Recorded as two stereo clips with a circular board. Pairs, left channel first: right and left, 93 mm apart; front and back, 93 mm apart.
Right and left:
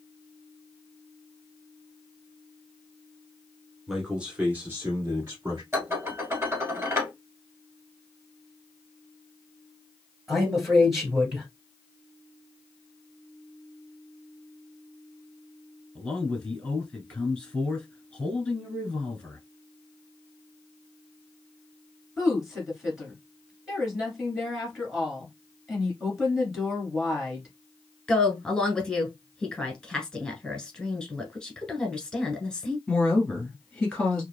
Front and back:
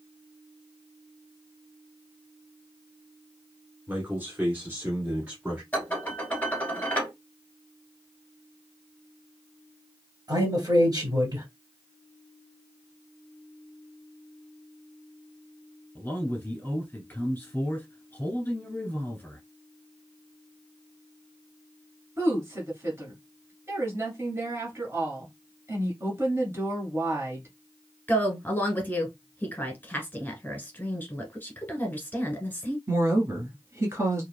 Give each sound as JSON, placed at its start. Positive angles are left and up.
{"t": 3.9, "sound": "a man speaking", "azimuth_deg": 175, "distance_m": 1.1}
{"t": 5.7, "sound": "dishes clattering", "azimuth_deg": 55, "distance_m": 1.0}
{"t": 10.3, "sound": "a man speaking", "azimuth_deg": 180, "distance_m": 1.8}
{"t": 15.9, "sound": "a man speaking", "azimuth_deg": -30, "distance_m": 1.4}
{"t": 22.2, "sound": "a woman speaking", "azimuth_deg": 175, "distance_m": 1.8}
{"t": 28.1, "sound": "a woman speaking", "azimuth_deg": -25, "distance_m": 1.1}
{"t": 32.9, "sound": "a woman speaking", "azimuth_deg": -165, "distance_m": 1.4}